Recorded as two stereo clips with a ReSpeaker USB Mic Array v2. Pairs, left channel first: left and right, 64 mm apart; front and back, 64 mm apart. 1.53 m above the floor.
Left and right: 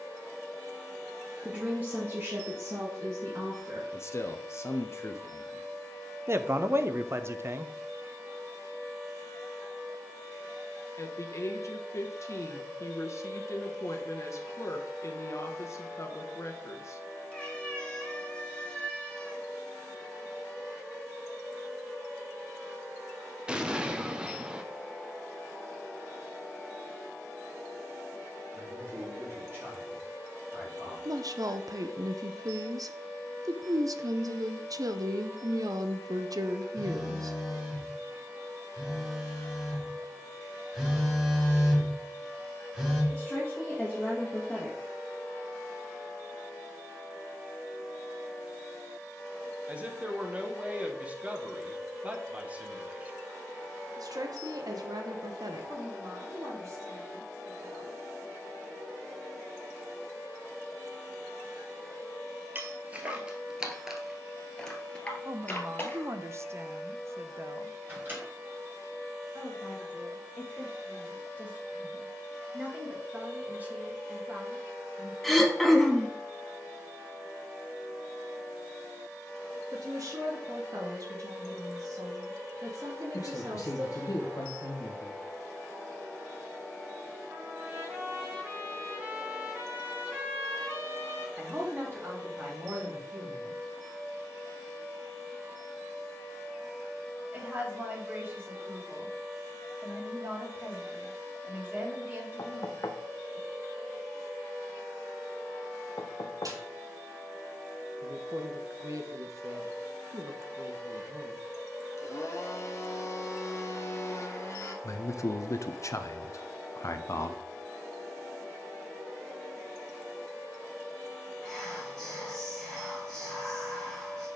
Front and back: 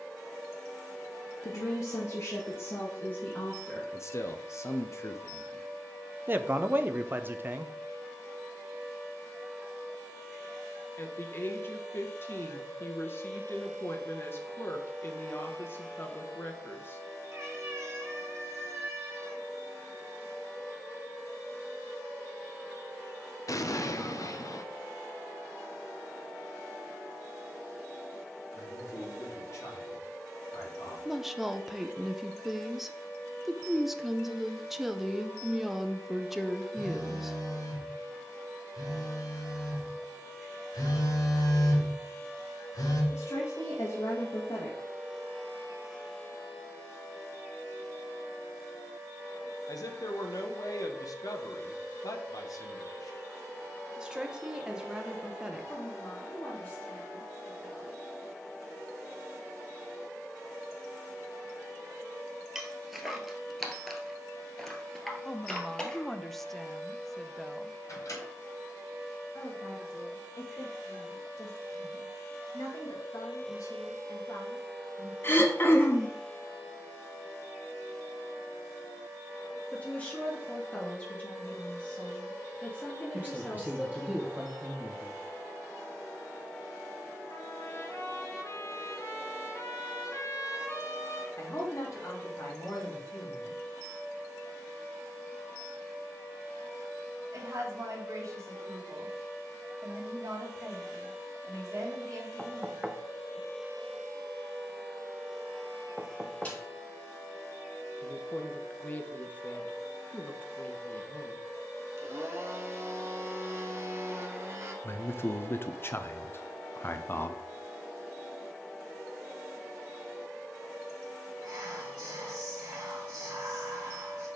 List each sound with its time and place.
1.4 s a woman speaking: 15° right, 1.0 m; by 3.8 s 65° right, 2 m
3.9 s a man speaking: 45° left, 0.5 m
6.3 s a man speaking: 130° right, 0.5 m
11.0 s a woman speaking: 50° left, 1.1 m
17.3 s a cat meowing: 155° left, 1.7 m
23.5 s an explosion: 15° right, 0.6 m
28.5 s a man speaking: 40° right, 3.5 m
31.1 s a woman speaking: 95° right, 0.6 m
36.8 s a phone buzzing: 10° right, 3.5 m
43.1 s a woman speaking: 10° left, 1.7 m
49.7 s a man speaking: 20° right, 1.1 m
54.0 s a woman speaking: 105° right, 1.2 m
55.7 s a woman speaking: 60° right, 4 m
62.5 s footsteps: 100° right, 1.7 m; by 66.1 s 75° left, 1.8 m
65.2 s a woman speaking: 85° right, 0.6 m
67.9 s a microwave: 30° right, 4 m
69.3 s a woman speaking: 25° right, 2.5 m
75.2 s throat clearing: 5° left, 1.0 m
79.7 s a woman speaking: 70° right, 2 m
83.1 s a man speaking: 115° left, 1.4 m
87.3 s a trumpet: 35° right, 2 m
91.4 s a man speaking: 35° right, 3.5 m
97.3 s a woman speaking: 145° right, 3 m
102.4 s knocking: 105° left, 0.6 m
106.5 s a snare drum: 70° right, 4.5 m
108.0 s a woman speaking: 60° right, 1.0 m
112.0 s a blender: 130° left, 1.0 m
114.8 s a man speaking: 50° left, 0.5 m
121.4 s whispering: straight behind, 1.4 m